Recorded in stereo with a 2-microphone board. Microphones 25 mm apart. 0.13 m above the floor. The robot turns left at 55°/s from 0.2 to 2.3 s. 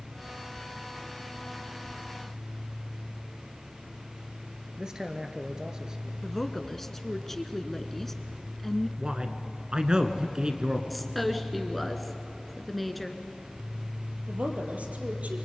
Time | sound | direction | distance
4.8 | a man speaking | 25° right (ahead or behind) | 2 m
6.2 | a woman speaking | 10° left (ahead or behind) | 1.4 m
9.0 | a man speaking | 35° right (ahead or behind) | 1.7 m
10.9 | a woman speaking | 5° left (ahead or behind) | 2.0 m
14.3 | a woman speaking | 65° right (ahead or behind) | 3.5 m